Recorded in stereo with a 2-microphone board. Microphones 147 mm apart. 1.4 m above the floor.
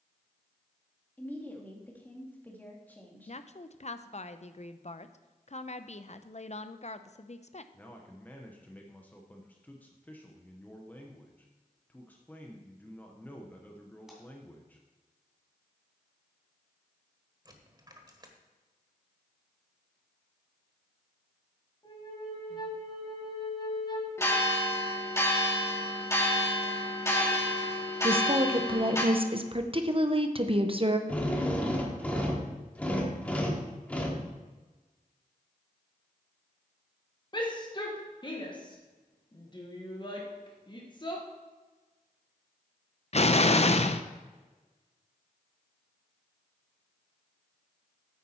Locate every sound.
1.2 s a woman speaking: 10° left (ahead or behind), 2.0 m
3.3 s a woman speaking: 50° left (ahead or behind), 0.6 m
7.7 s a man speaking: 10° left (ahead or behind), 1.0 m
14.1 s a splash: centre (ahead or behind), 3 m
17.4 s a dropped coin: 30° right (ahead or behind), 1.2 m
21.8 s a flute: 30° left (ahead or behind), 2 m
24.2 s a bell: 20° left (ahead or behind), 1.9 m
28.0 s a woman speaking: 40° right (ahead or behind), 0.9 m
31.1 s a drill: 10° left (ahead or behind), 1.4 m
37.3 s a shout: 30° left (ahead or behind), 1.3 m
43.1 s an explosion: 45° left (ahead or behind), 0.5 m